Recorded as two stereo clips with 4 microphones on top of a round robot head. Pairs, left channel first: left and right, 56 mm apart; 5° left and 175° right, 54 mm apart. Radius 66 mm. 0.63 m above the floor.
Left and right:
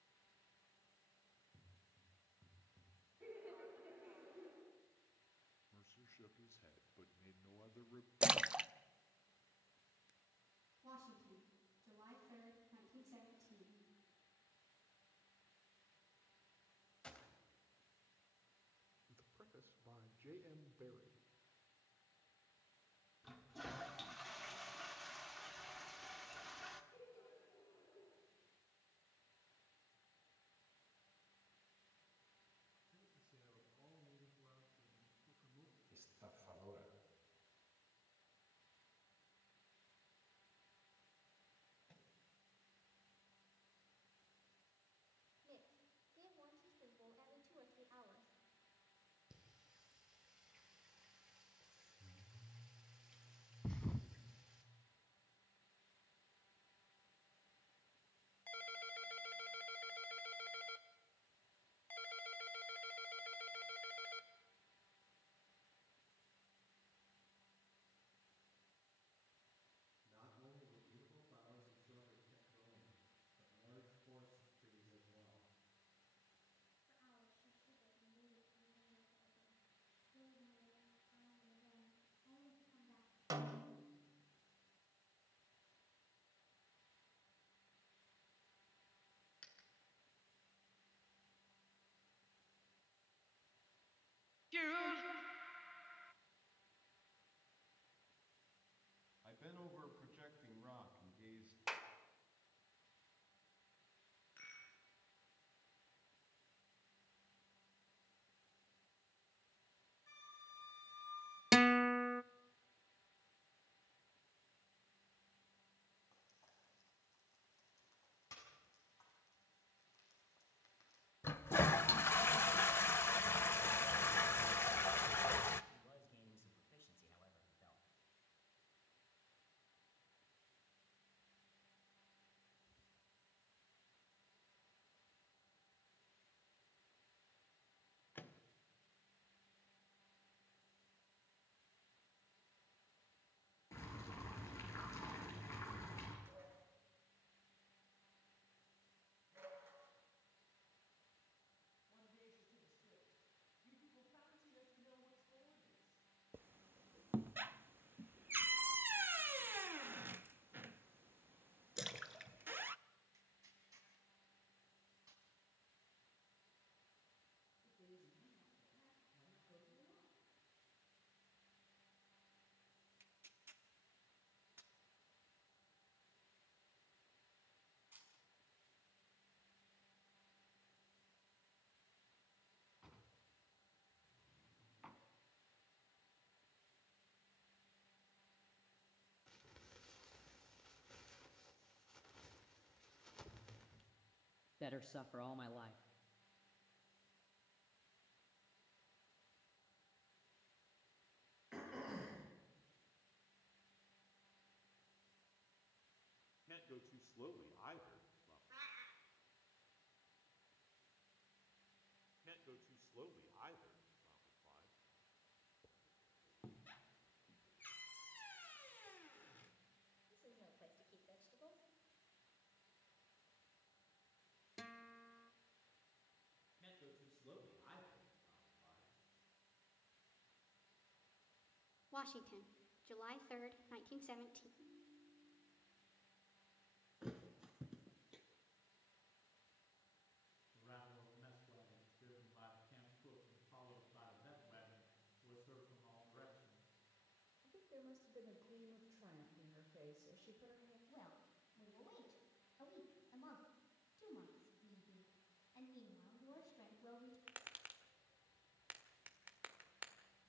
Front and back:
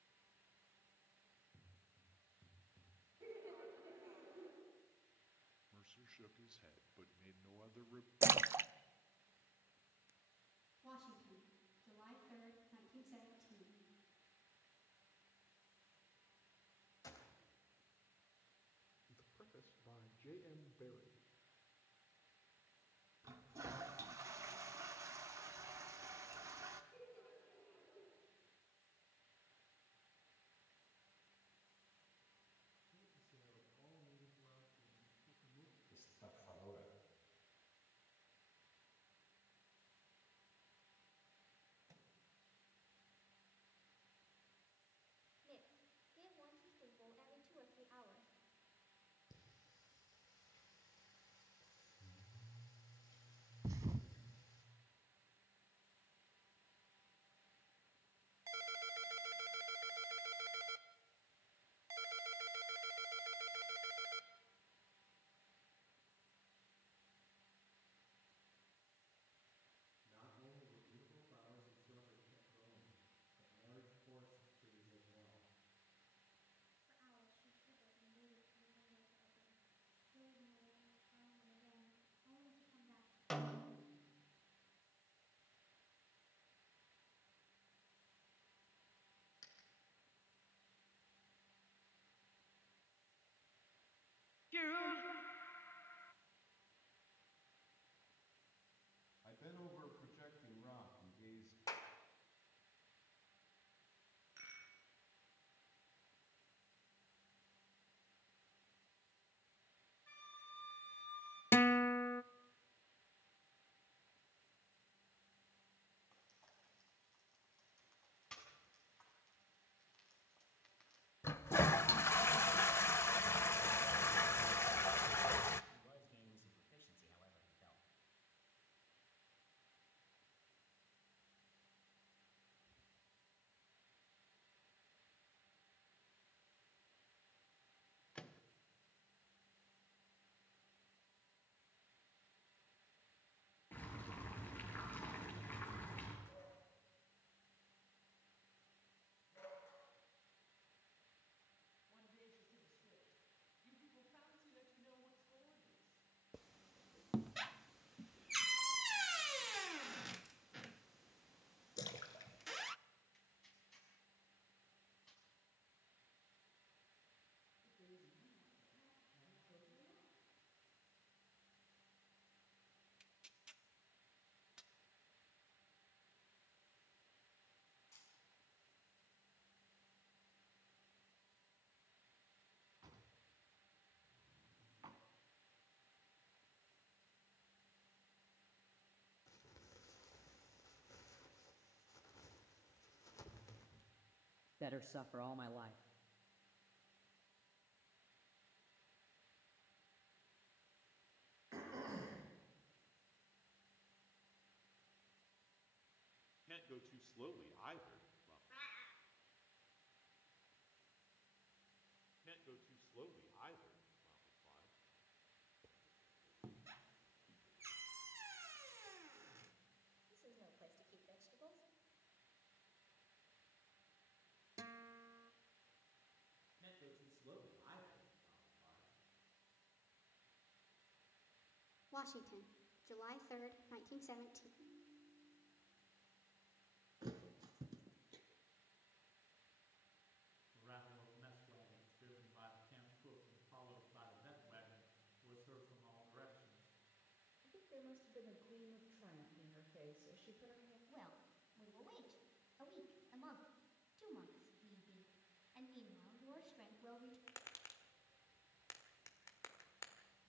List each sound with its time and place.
1.5 s footsteps: 100° right, 4.5 m; by 3.0 s 110° right, 4.5 m
3.2 s laughter: 150° right, 6.5 m
5.7 s a man speaking: 110° left, 1.7 m
8.2 s a splash: 160° right, 0.5 m
10.8 s a woman speaking: 95° right, 6 m
17.0 s a gunshot: 15° left, 3.5 m
19.1 s a man speaking: 50° right, 2 m
23.2 s a toilet flushing: straight behind, 1.9 m
26.9 s laughter: 70° left, 8 m
32.9 s a man speaking: 25° right, 9 m
35.9 s a man speaking: 50° right, 6.5 m
41.9 s a microwave: 165° left, 3.5 m
45.4 s a woman speaking: 105° right, 3.5 m
49.3 s singing: 15° right, 4.5 m
53.6 s a thud: 165° left, 0.7 m
58.5 s a ringtone: 150° left, 1.0 m
70.0 s a man speaking: 135° right, 9 m
76.9 s a woman speaking: 135° left, 8.5 m
83.3 s a snare drum: 80° right, 2 m
89.4 s a dropped coin: 20° left, 4 m
94.5 s singing: straight ahead, 0.9 m
99.2 s a man speaking: 25° right, 4.5 m
101.7 s a clap: 5° right, 2 m
104.4 s a rattle: 150° left, 4 m
110.1 s a flute: 60° left, 5 m
111.5 s a guitar: 15° right, 0.7 m
116.1 s frying: 80° left, 6.5 m
121.2 s a toilet flushing: 45° left, 0.6 m
125.7 s a man speaking: 50° left, 4 m
132.7 s whispering: 130° left, 2 m
138.2 s a microwave: 65° left, 1.0 m
143.7 s boiling: 60° left, 5 m
146.2 s dishes clattering: 45° right, 6.5 m
151.9 s a woman speaking: 80° left, 6 m
156.3 s a squeak: 95° right, 0.5 m
161.8 s a splash: 10° right, 1.5 m
163.1 s tearing paper: 80° right, 7 m
167.6 s a woman speaking: 30° left, 8.5 m
173.0 s tearing paper: 105° right, 1.6 m
177.9 s a camera shutter: 35° right, 6 m
182.8 s a drawer: 170° right, 1.6 m
189.3 s crumpling: 10° left, 2.5 m
194.6 s a man speaking: 165° left, 0.8 m
201.5 s throat clearing: 170° right, 9.5 m
206.5 s a man speaking: 80° left, 2.0 m
208.5 s a cat meowing: 70° right, 2.5 m
212.2 s a man speaking: 55° right, 2.5 m
215.6 s a squeak: 150° left, 1.4 m
220.1 s a woman speaking: 150° left, 3.5 m
224.6 s a guitar: straight behind, 1.2 m
226.6 s a man speaking: 170° left, 9.5 m
231.9 s a woman speaking: 25° left, 2 m
234.6 s a ringtone: 165° right, 5 m
237.0 s a thud: 170° right, 1.5 m
240.5 s a man speaking: 135° left, 9 m
247.4 s a woman speaking: 115° right, 2.5 m
250.9 s a woman speaking: 100° left, 4.5 m
257.3 s tapping: 35° right, 2.0 m